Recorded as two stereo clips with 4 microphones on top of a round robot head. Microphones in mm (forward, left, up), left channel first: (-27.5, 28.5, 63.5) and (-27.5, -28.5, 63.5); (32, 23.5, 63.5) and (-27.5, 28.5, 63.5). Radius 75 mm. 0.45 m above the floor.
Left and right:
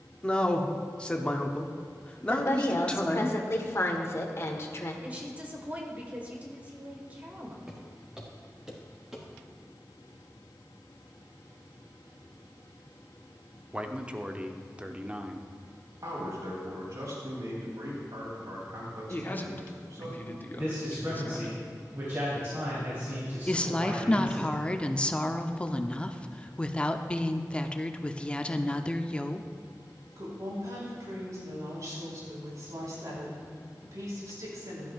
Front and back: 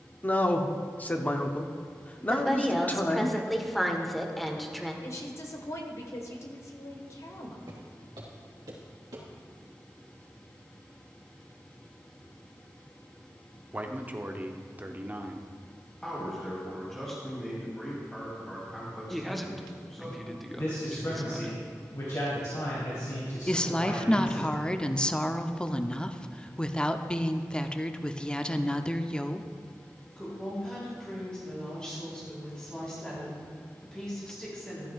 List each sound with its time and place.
0.2 s a man speaking: 35° left, 1.1 m
2.3 s a woman speaking: 85° left, 1.7 m
5.0 s a woman speaking: 30° right, 1.9 m
7.7 s footsteps: 165° right, 3 m; by 9.3 s 170° right, 4.5 m
13.7 s a man speaking: 145° right, 1.1 m
16.0 s a man speaking: 90° right, 3.5 m
19.1 s a man speaking: 85° left, 1.5 m
20.5 s a man speaking: 45° right, 3 m
23.5 s a woman speaking: 50° left, 0.7 m
30.2 s a woman speaking: 80° right, 5 m